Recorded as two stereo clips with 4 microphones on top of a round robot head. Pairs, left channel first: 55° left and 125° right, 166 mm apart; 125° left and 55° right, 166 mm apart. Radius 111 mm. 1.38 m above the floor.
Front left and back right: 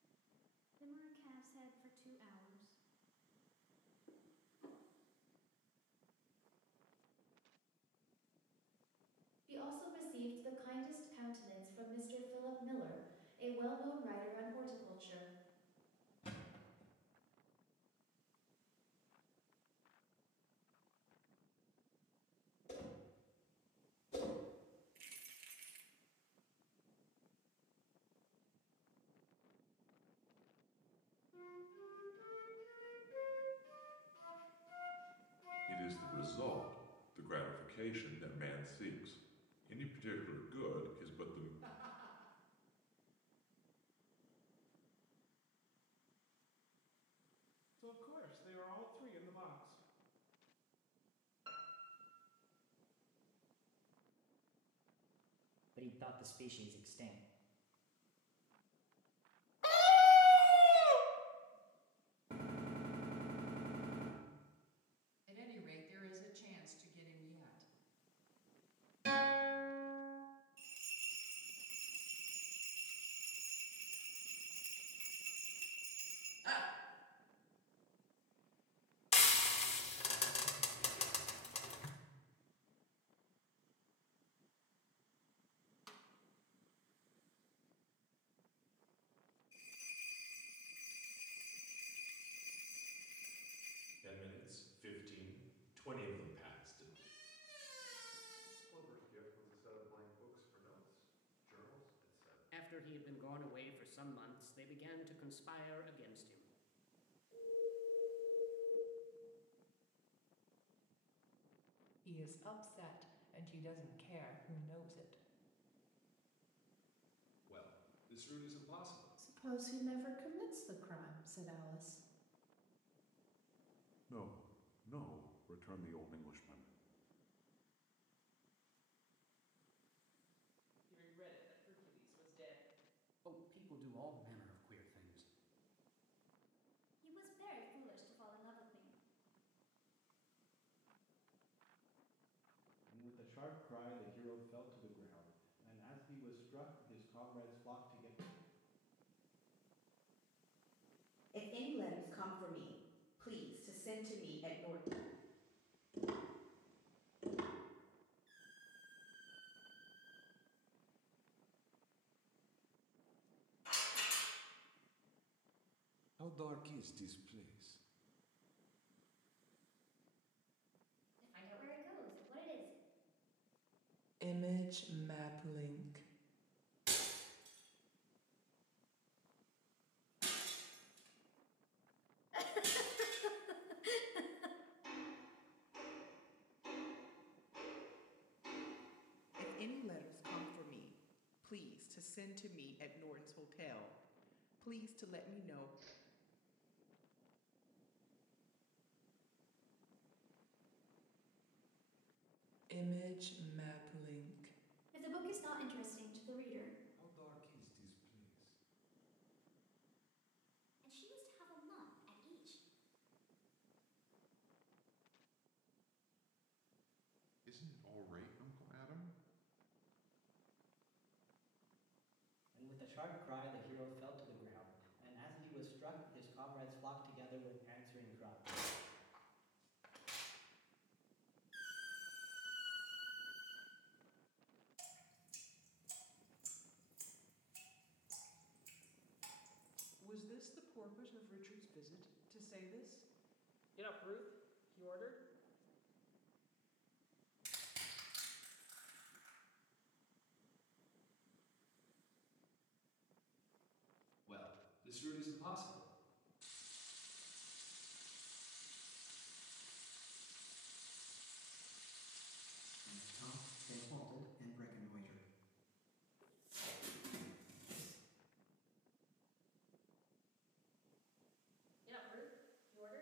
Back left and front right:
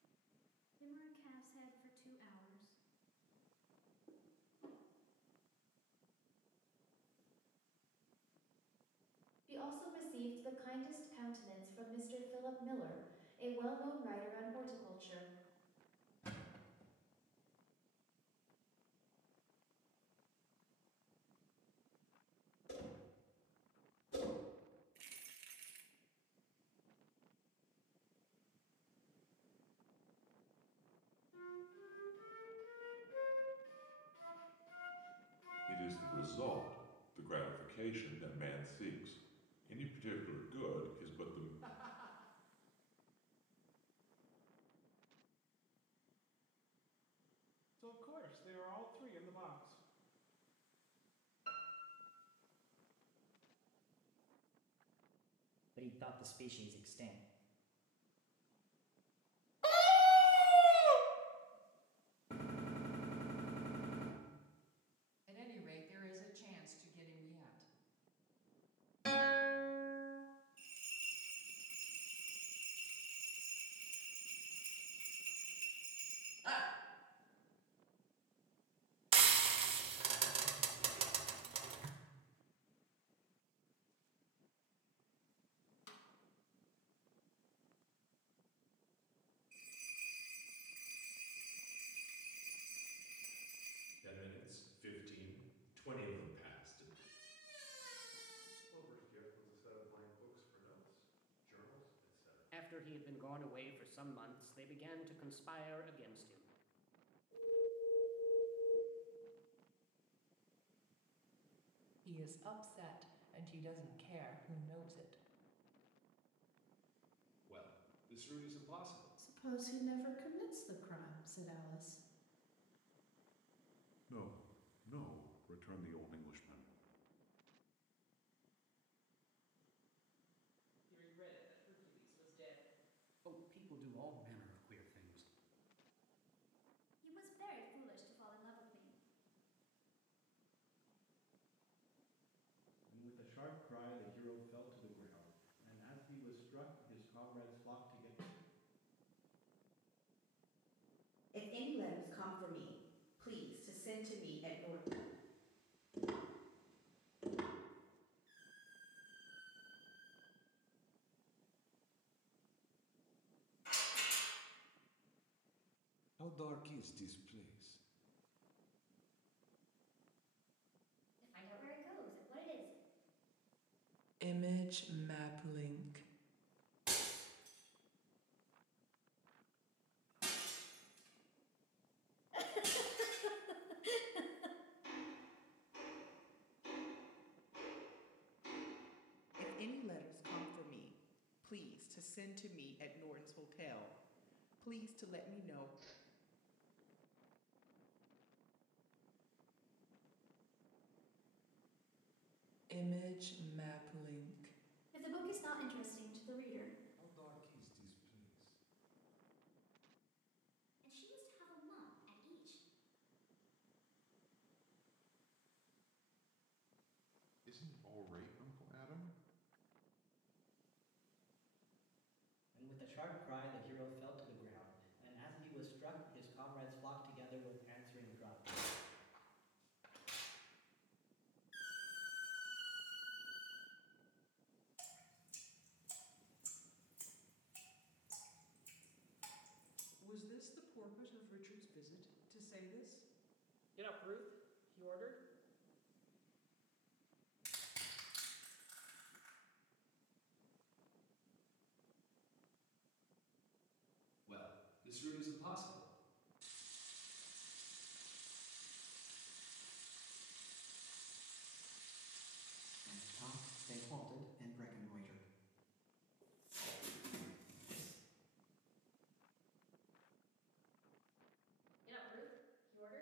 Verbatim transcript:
Then we're in Calf's Head for two hours. We also received the kindest countenance from Mister Philip Miller, a well-known writer on horticulture. It is the result, the gratification that man seeks. Any particular good is but the... So of course, they are all three in the box. But he thought the species extinct. At any rate, there is a chance to get him yet. Ten minutes, fifteen, twenty of them passed. Wilbur's gift was a set of blank books for notes, journals, et cetera. After he had been gone away for some months, they began to conspire against him. He is upset, and he doesn't care who knows it. Well, this route is impossible. Suppose he never commits the crime, said Alice. No, no, returned the old Englishman. He regretted that Hercules was dead. Oh, people do all manner of queer things. You must be very foolish to fall in love with me. And with a sharp cry, the hero fell to the ground, and as he was struck, his comrades flocked to get him. If England come for me, please to send to me at North. How dark is this place? To find out where it goes, what it is. Image map link. Any letters come for me, please to send to me at Norton's Hotel. Please to let me know. Image map link. If the book is not interesting to the reader. How dark is this place? And she was to have a month at each. Isn't it all right, Uncle Adam? And with a sharp cry, the hero fell to the ground, and as he was struck, his comrades flocked together with answering cries. Was this the purpose of Richard's visit, to say this? Get up, Ruth, he ordered. Well, this route is impossible. On the top, they halted and reconnoitered. Get up, Ruth. You ordered?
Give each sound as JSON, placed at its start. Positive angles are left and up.
{"t": 0.8, "sound": "a woman speaking", "azimuth_deg": 160, "distance_m": 1.1}
{"t": 4.1, "sound": "dishes clattering", "azimuth_deg": 70, "distance_m": 1.4}
{"t": 9.5, "sound": "a woman speaking", "azimuth_deg": -160, "distance_m": 3.5}
{"t": 16.2, "sound": "a thud", "azimuth_deg": 60, "distance_m": 0.7}
{"t": 22.7, "sound": "a whoosh", "azimuth_deg": 105, "distance_m": 3.0}
{"t": 24.9, "sound": "keys jangling", "azimuth_deg": -85, "distance_m": 0.5}
{"t": 31.3, "sound": "a flute", "azimuth_deg": 125, "distance_m": 1.1}
{"t": 35.7, "sound": "a man speaking", "azimuth_deg": 75, "distance_m": 1.0}
{"t": 41.6, "sound": "laughter", "azimuth_deg": -150, "distance_m": 1.8}
{"t": 47.8, "sound": "a man speaking", "azimuth_deg": 60, "distance_m": 0.8}
{"t": 51.5, "sound": "a piano", "azimuth_deg": 170, "distance_m": 1.4}
{"t": 55.8, "sound": "a man speaking", "azimuth_deg": -90, "distance_m": 0.6}
{"t": 59.6, "sound": "a scream", "azimuth_deg": 65, "distance_m": 1.0}
{"t": 62.3, "sound": "a gunshot", "azimuth_deg": 175, "distance_m": 1.9}
{"t": 65.3, "sound": "a woman speaking", "azimuth_deg": -130, "distance_m": 1.6}
{"t": 69.0, "sound": "a guitar", "azimuth_deg": -150, "distance_m": 2.5}
{"t": 70.6, "sound": "a bell", "azimuth_deg": -120, "distance_m": 1.1}
{"t": 76.4, "sound": "a shout", "azimuth_deg": -140, "distance_m": 2.5}
{"t": 79.1, "sound": "frying", "azimuth_deg": 0, "distance_m": 0.6}
{"t": 85.9, "sound": "a snare drum", "azimuth_deg": 145, "distance_m": 0.7}
{"t": 89.5, "sound": "a bell", "azimuth_deg": 25, "distance_m": 1.2}
{"t": 94.0, "sound": "a man speaking", "azimuth_deg": 145, "distance_m": 2.5}
{"t": 97.0, "sound": "a squeak", "azimuth_deg": 135, "distance_m": 3.0}
{"t": 98.7, "sound": "a man speaking", "azimuth_deg": 130, "distance_m": 2.5}
{"t": 102.5, "sound": "a man speaking", "azimuth_deg": 40, "distance_m": 0.7}
{"t": 107.3, "sound": "an alarm", "azimuth_deg": 105, "distance_m": 3.5}
{"t": 112.0, "sound": "a woman speaking", "azimuth_deg": 5, "distance_m": 0.8}
{"t": 117.5, "sound": "a man speaking", "azimuth_deg": 45, "distance_m": 1.3}
{"t": 119.2, "sound": "a woman speaking", "azimuth_deg": 160, "distance_m": 1.3}
{"t": 124.1, "sound": "a man speaking", "azimuth_deg": 130, "distance_m": 0.6}
{"t": 130.9, "sound": "a woman speaking", "azimuth_deg": 145, "distance_m": 1.5}
{"t": 133.2, "sound": "a man speaking", "azimuth_deg": -65, "distance_m": 0.7}
{"t": 137.0, "sound": "a woman speaking", "azimuth_deg": 110, "distance_m": 1.7}
{"t": 142.9, "sound": "a man speaking", "azimuth_deg": 120, "distance_m": 0.8}
{"t": 148.2, "sound": "a snare drum", "azimuth_deg": -155, "distance_m": 1.0}
{"t": 151.3, "sound": "a woman speaking", "azimuth_deg": 110, "distance_m": 2.0}
{"t": 154.9, "sound": "tapping", "azimuth_deg": -140, "distance_m": 0.9}
{"t": 158.3, "sound": "a squeak", "azimuth_deg": -135, "distance_m": 3.5}
{"t": 163.7, "sound": "a rattle", "azimuth_deg": 105, "distance_m": 3.0}
{"t": 166.2, "sound": "a man speaking", "azimuth_deg": 175, "distance_m": 0.6}
{"t": 171.2, "sound": "a woman speaking", "azimuth_deg": 180, "distance_m": 3.0}
{"t": 174.2, "sound": "a woman speaking", "azimuth_deg": -55, "distance_m": 0.5}
{"t": 176.9, "sound": "breaking glass", "azimuth_deg": -140, "distance_m": 2.5}
{"t": 182.3, "sound": "a giggle", "azimuth_deg": 70, "distance_m": 0.5}
{"t": 184.8, "sound": "ticking", "azimuth_deg": 145, "distance_m": 3.0}
{"t": 189.4, "sound": "a woman speaking", "azimuth_deg": 90, "distance_m": 0.5}
{"t": 195.8, "sound": "a whoosh", "azimuth_deg": -145, "distance_m": 0.9}
{"t": 202.7, "sound": "a woman speaking", "azimuth_deg": -120, "distance_m": 1.0}
{"t": 204.9, "sound": "a woman speaking", "azimuth_deg": -175, "distance_m": 1.8}
{"t": 207.0, "sound": "a man speaking", "azimuth_deg": 65, "distance_m": 1.7}
{"t": 210.8, "sound": "a woman speaking", "azimuth_deg": 145, "distance_m": 2.0}
{"t": 217.5, "sound": "a man speaking", "azimuth_deg": -120, "distance_m": 0.5}
{"t": 222.5, "sound": "a man speaking", "azimuth_deg": 170, "distance_m": 2.0}
{"t": 228.4, "sound": "tearing paper", "azimuth_deg": 150, "distance_m": 0.8}
{"t": 231.5, "sound": "a squeak", "azimuth_deg": 145, "distance_m": 0.7}
{"t": 234.8, "sound": "dripping", "azimuth_deg": -155, "distance_m": 1.6}
{"t": 240.0, "sound": "a woman speaking", "azimuth_deg": 140, "distance_m": 1.0}
{"t": 243.8, "sound": "a woman speaking", "azimuth_deg": 0, "distance_m": 0.8}
{"t": 247.4, "sound": "crushing", "azimuth_deg": -175, "distance_m": 1.3}
{"t": 254.3, "sound": "a man speaking", "azimuth_deg": 105, "distance_m": 3.5}
{"t": 256.4, "sound": "frying", "azimuth_deg": -15, "distance_m": 1.1}
{"t": 262.9, "sound": "a man speaking", "azimuth_deg": 40, "distance_m": 1.0}
{"t": 266.2, "sound": "tape being pulled", "azimuth_deg": 175, "distance_m": 1.2}
{"t": 271.9, "sound": "a woman speaking", "azimuth_deg": 170, "distance_m": 3.0}